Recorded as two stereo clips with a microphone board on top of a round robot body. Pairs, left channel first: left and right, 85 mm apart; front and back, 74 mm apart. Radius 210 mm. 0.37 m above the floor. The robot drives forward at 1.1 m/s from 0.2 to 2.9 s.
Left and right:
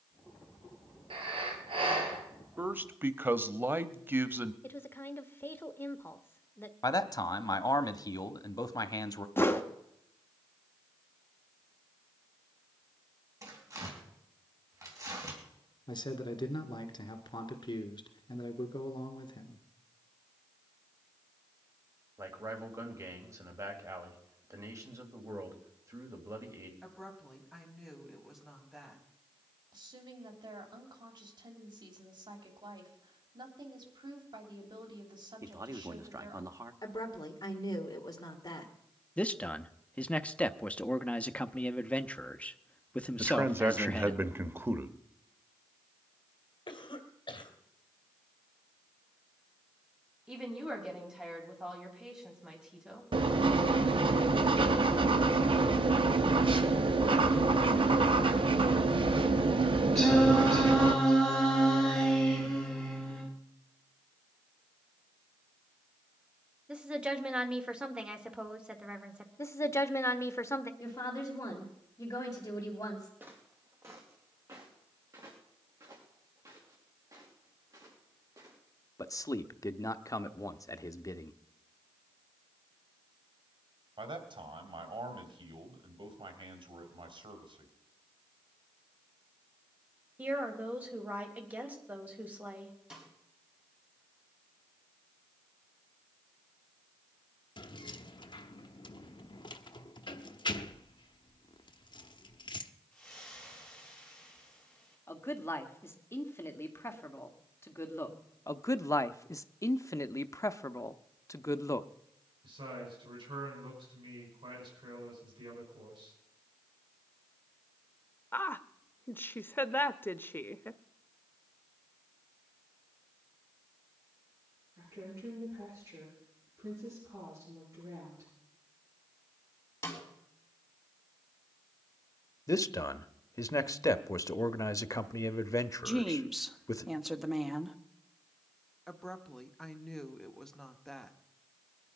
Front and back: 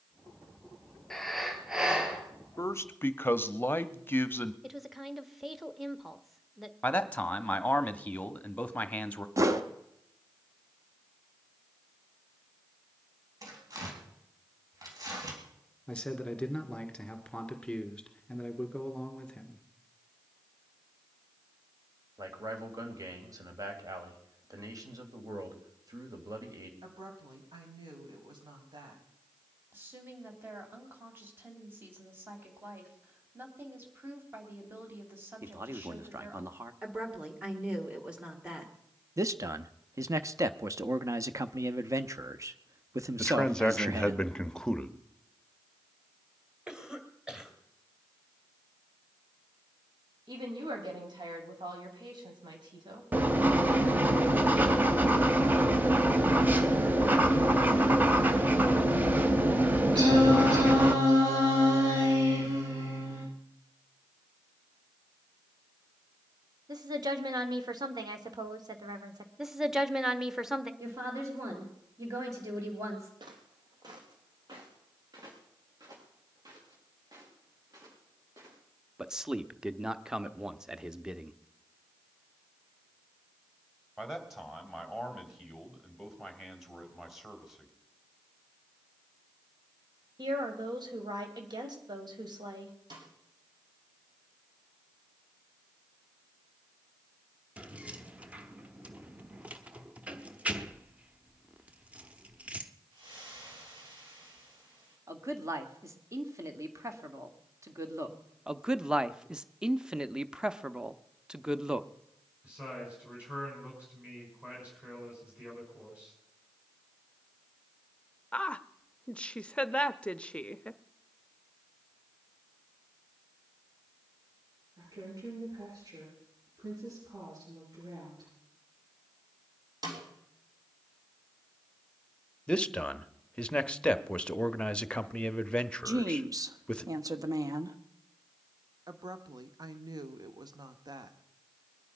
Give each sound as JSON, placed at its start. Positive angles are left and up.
{"t": 1.1, "sound": "breathing", "azimuth_deg": -85, "distance_m": 3.0}
{"t": 2.6, "sound": "a man speaking", "azimuth_deg": -25, "distance_m": 1.2}
{"t": 4.6, "sound": "a woman speaking", "azimuth_deg": 95, "distance_m": 1.3}
{"t": 6.8, "sound": "a man speaking", "azimuth_deg": 65, "distance_m": 1.1}
{"t": 9.4, "sound": "a whoosh", "azimuth_deg": 145, "distance_m": 1.3}
{"t": 13.4, "sound": "tearing paper", "azimuth_deg": -140, "distance_m": 4.0}
{"t": 15.9, "sound": "a man speaking", "azimuth_deg": 75, "distance_m": 1.9}
{"t": 22.2, "sound": "a man speaking", "azimuth_deg": -140, "distance_m": 3.0}
{"t": 26.8, "sound": "a woman speaking", "azimuth_deg": -175, "distance_m": 4.5}
{"t": 29.7, "sound": "a woman speaking", "azimuth_deg": -120, "distance_m": 3.0}
{"t": 35.4, "sound": "a man speaking", "azimuth_deg": -130, "distance_m": 1.3}
{"t": 36.8, "sound": "a woman speaking", "azimuth_deg": 110, "distance_m": 2.0}
{"t": 39.2, "sound": "a man speaking", "azimuth_deg": 160, "distance_m": 1.0}
{"t": 43.2, "sound": "a man speaking", "azimuth_deg": -70, "distance_m": 1.2}
{"t": 46.7, "sound": "a cough", "azimuth_deg": 100, "distance_m": 2.5}
{"t": 50.3, "sound": "a woman speaking", "azimuth_deg": -170, "distance_m": 4.5}
{"t": 53.1, "sound": "writing", "azimuth_deg": -110, "distance_m": 0.7}
{"t": 60.0, "sound": "singing", "azimuth_deg": 180, "distance_m": 8.5}
{"t": 66.7, "sound": "a woman speaking", "azimuth_deg": -165, "distance_m": 2.0}
{"t": 69.4, "sound": "a woman speaking", "azimuth_deg": 100, "distance_m": 1.4}
{"t": 70.8, "sound": "a woman speaking", "azimuth_deg": 150, "distance_m": 3.0}
{"t": 73.2, "sound": "footsteps", "azimuth_deg": -160, "distance_m": 1.7}
{"t": 79.0, "sound": "a man speaking", "azimuth_deg": 105, "distance_m": 1.0}
{"t": 84.0, "sound": "a man speaking", "azimuth_deg": -90, "distance_m": 3.0}
{"t": 90.2, "sound": "a woman speaking", "azimuth_deg": -160, "distance_m": 3.0}
{"t": 92.9, "sound": "a snare drum", "azimuth_deg": -170, "distance_m": 4.5}
{"t": 97.6, "sound": "keys jangling", "azimuth_deg": 110, "distance_m": 1.0}
{"t": 102.9, "sound": "a splash", "azimuth_deg": 175, "distance_m": 7.0}
{"t": 105.1, "sound": "a man speaking", "azimuth_deg": 145, "distance_m": 2.0}
{"t": 108.5, "sound": "a man speaking", "azimuth_deg": 105, "distance_m": 0.9}
{"t": 112.4, "sound": "a man speaking", "azimuth_deg": -105, "distance_m": 5.5}
{"t": 118.3, "sound": "a woman speaking", "azimuth_deg": 60, "distance_m": 0.9}
{"t": 124.8, "sound": "a woman speaking", "azimuth_deg": -140, "distance_m": 9.0}
{"t": 129.8, "sound": "a snare drum", "azimuth_deg": 150, "distance_m": 3.5}
{"t": 132.5, "sound": "a man speaking", "azimuth_deg": 70, "distance_m": 1.0}
{"t": 135.8, "sound": "a woman speaking", "azimuth_deg": -175, "distance_m": 1.3}
{"t": 138.9, "sound": "a woman speaking", "azimuth_deg": 175, "distance_m": 1.3}